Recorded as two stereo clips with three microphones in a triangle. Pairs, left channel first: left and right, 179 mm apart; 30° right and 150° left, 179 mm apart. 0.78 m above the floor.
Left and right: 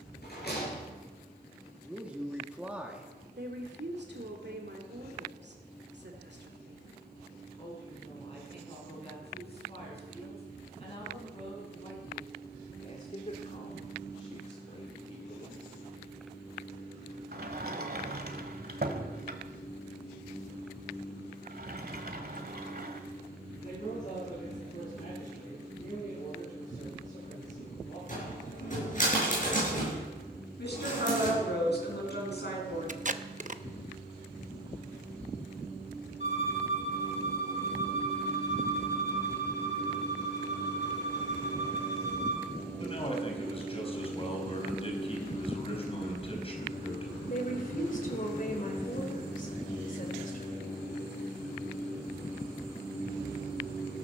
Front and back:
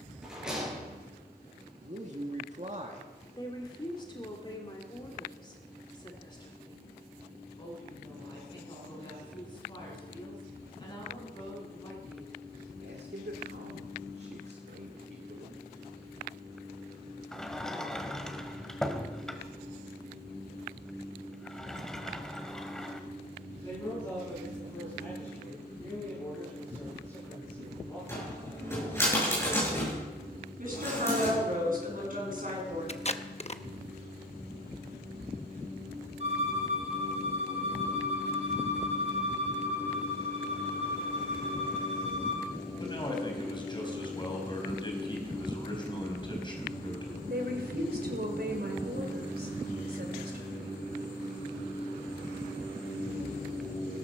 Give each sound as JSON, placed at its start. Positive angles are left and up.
{"t": 0.2, "sound": "a rattle", "azimuth_deg": 65, "distance_m": 10.0}
{"t": 1.8, "sound": "a man speaking", "azimuth_deg": -170, "distance_m": 1.8}
{"t": 3.4, "sound": "a woman speaking", "azimuth_deg": -95, "distance_m": 2.0}
{"t": 7.6, "sound": "a woman speaking", "azimuth_deg": 35, "distance_m": 7.5}
{"t": 12.8, "sound": "a man speaking", "azimuth_deg": 135, "distance_m": 1.7}
{"t": 17.3, "sound": "a sliding door", "azimuth_deg": -120, "distance_m": 1.5}
{"t": 23.6, "sound": "a man speaking", "azimuth_deg": 40, "distance_m": 8.5}
{"t": 28.1, "sound": "a cupboard door", "azimuth_deg": 45, "distance_m": 9.5}
{"t": 30.6, "sound": "a woman speaking", "azimuth_deg": 110, "distance_m": 7.0}
{"t": 32.9, "sound": "tape being pulled", "azimuth_deg": -70, "distance_m": 0.7}
{"t": 36.2, "sound": "a violin", "azimuth_deg": 95, "distance_m": 2.5}
{"t": 42.8, "sound": "a man speaking", "azimuth_deg": 30, "distance_m": 4.0}
{"t": 47.3, "sound": "a woman speaking", "azimuth_deg": 130, "distance_m": 3.5}